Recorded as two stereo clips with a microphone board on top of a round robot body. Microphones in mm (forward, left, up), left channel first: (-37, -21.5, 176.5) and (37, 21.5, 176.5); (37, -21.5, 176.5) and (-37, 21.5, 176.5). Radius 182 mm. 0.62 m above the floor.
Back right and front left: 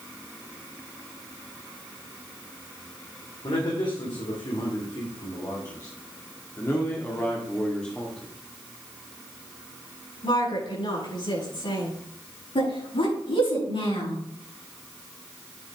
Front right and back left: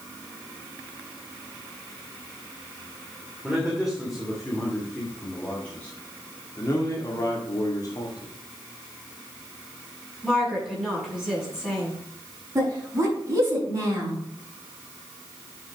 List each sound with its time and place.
3.4 s a man speaking: 125° right, 3 m; by 8.3 s 65° right, 2 m
10.2 s a woman speaking: 125° right, 6 m
12.6 s a woman speaking: 155° right, 6.5 m